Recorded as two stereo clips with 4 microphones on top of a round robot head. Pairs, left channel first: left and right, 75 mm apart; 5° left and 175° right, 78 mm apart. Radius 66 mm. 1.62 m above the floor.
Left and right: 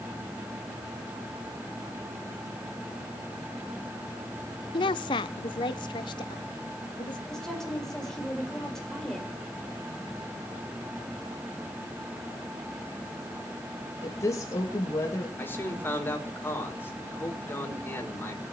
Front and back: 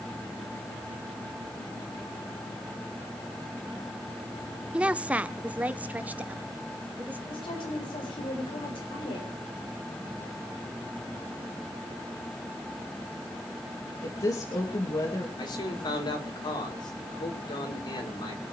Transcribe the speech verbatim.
He now sat, his legs stretched out. Because this gentleman says he will be glad to buy it. At this open weather, I soon found out the cause. Hope Don Anna might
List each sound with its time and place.
4.7 s a woman speaking: 110° left, 0.7 m; by 7.2 s 120° left, 2.5 m
7.3 s a woman speaking: 10° left, 7.5 m
14.0 s a woman speaking: 45° left, 3 m
15.4 s a man speaking: 30° left, 6 m